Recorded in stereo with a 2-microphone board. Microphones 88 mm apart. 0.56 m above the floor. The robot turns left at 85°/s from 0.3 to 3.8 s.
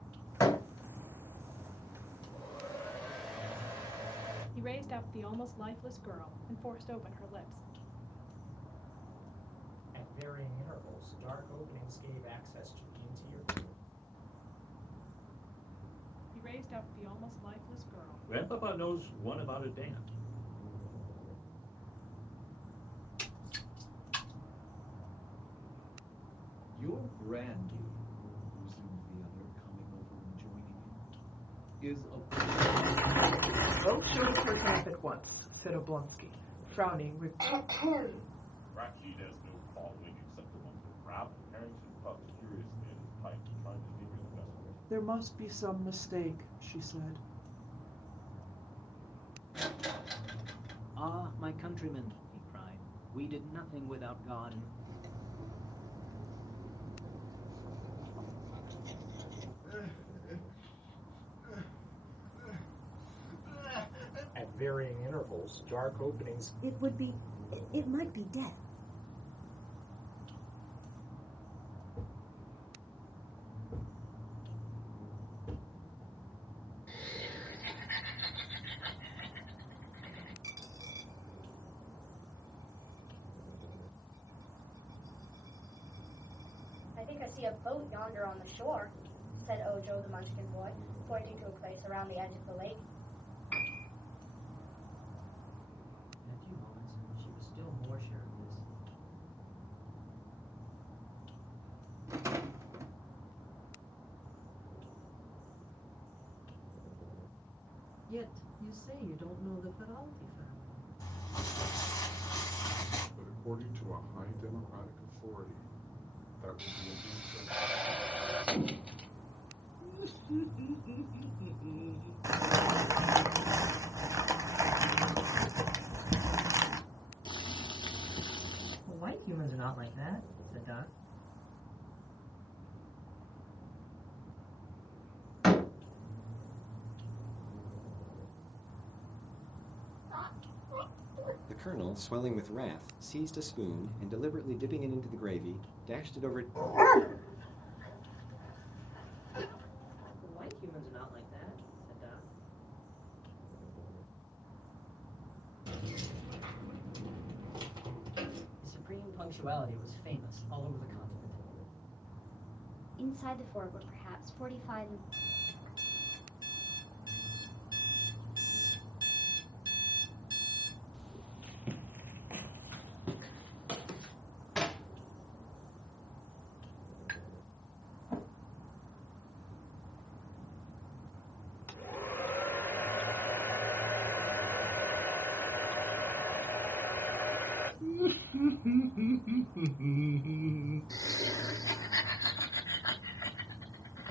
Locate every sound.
0.4 s a door slam: 30° left (ahead or behind), 2.5 m; by 0.7 s 50° left (ahead or behind), 2.5 m
2.2 s a hair dryer: 90° left, 2 m; by 4.5 s 45° right, 2 m
4.5 s a woman speaking: 5° left (ahead or behind), 1.2 m
9.9 s a man speaking: 35° right (ahead or behind), 2.5 m
13.5 s snoring: 30° left (ahead or behind), 0.5 m
16.3 s a woman speaking: centre (ahead or behind), 1.2 m
18.3 s a man speaking: 30° left (ahead or behind), 1.4 m
23.0 s a splash: 15° left (ahead or behind), 1.4 m
26.8 s a man speaking: 10° left (ahead or behind), 2 m
32.3 s crumpling: 30° right (ahead or behind), 3 m
33.8 s a woman speaking: 15° right (ahead or behind), 1.2 m
37.4 s throat clearing: 45° right (ahead or behind), 2 m
38.7 s a man speaking: 10° left (ahead or behind), 2.5 m
44.9 s a woman speaking: 30° right (ahead or behind), 0.9 m
49.5 s a rattle: centre (ahead or behind), 1.8 m
51.0 s a man speaking: 10° right (ahead or behind), 0.7 m
54.8 s cutlery clinking: 45° right (ahead or behind), 0.5 m
59.6 s crying: 10° left (ahead or behind), 2 m
64.3 s a man speaking: 15° left (ahead or behind), 3 m
66.6 s a woman speaking: 35° right (ahead or behind), 0.8 m
72.0 s a thud: 25° right (ahead or behind), 3 m
76.9 s laughter: 20° left (ahead or behind), 3 m
80.4 s a dropped coin: 40° right (ahead or behind), 1.1 m
87.0 s a woman speaking: 25° right (ahead or behind), 3 m
93.5 s a piano: 15° left (ahead or behind), 1.4 m
96.2 s a man speaking: 40° right (ahead or behind), 2.5 m
102.1 s a rattle: 35° right (ahead or behind), 0.6 m
108.1 s a woman speaking: 30° right (ahead or behind), 3 m
111.0 s crumpling: 40° left (ahead or behind), 1.5 m
113.2 s a man speaking: 20° right (ahead or behind), 1.7 m
116.6 s a pop: 10° right (ahead or behind), 0.7 m
119.8 s laughter: 10° left (ahead or behind), 3 m
122.2 s crumpling: 40° right (ahead or behind), 0.7 m
127.2 s boiling: 60° left (ahead or behind), 0.6 m
128.9 s a man speaking: 25° right (ahead or behind), 3.5 m
135.4 s a door slam: centre (ahead or behind), 1.8 m
140.1 s a squeak: 60° right (ahead or behind), 0.6 m
141.5 s a man speaking: 5° right (ahead or behind), 0.8 m
146.6 s a dog barking: 25° left (ahead or behind), 1.6 m
150.2 s a man speaking: 5° left (ahead or behind), 1.6 m
155.7 s keys jangling: 55° right (ahead or behind), 1.3 m
158.6 s a man speaking: 25° right (ahead or behind), 3 m
163.0 s a woman speaking: 10° left (ahead or behind), 1.3 m
165.1 s an alarm clock: 60° right (ahead or behind), 1.1 m
170.9 s footsteps: 10° right (ahead or behind), 0.8 m; by 174.1 s 15° right (ahead or behind), 1.6 m
174.6 s knocking: 10° left (ahead or behind), 0.6 m
177.1 s tapping: 15° right (ahead or behind), 3 m
181.7 s a hair dryer: 25° left (ahead or behind), 0.8 m
187.8 s laughter: 20° right (ahead or behind), 0.9 m
190.9 s laughter: 40° left (ahead or behind), 0.7 m